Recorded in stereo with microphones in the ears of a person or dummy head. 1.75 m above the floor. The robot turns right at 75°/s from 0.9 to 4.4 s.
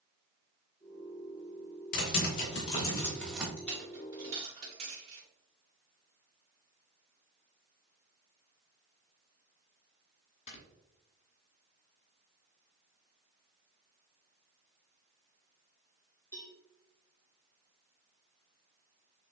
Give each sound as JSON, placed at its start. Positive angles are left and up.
{"t": 1.9, "sound": "typing on a keyboard", "azimuth_deg": 75, "distance_m": 1.2}
{"t": 3.6, "sound": "a dropped coin", "side_deg": 15, "distance_m": 1.4}
{"t": 10.5, "sound": "snoring", "side_deg": 45, "distance_m": 1.5}
{"t": 16.3, "sound": "a cowbell", "side_deg": -15, "distance_m": 0.9}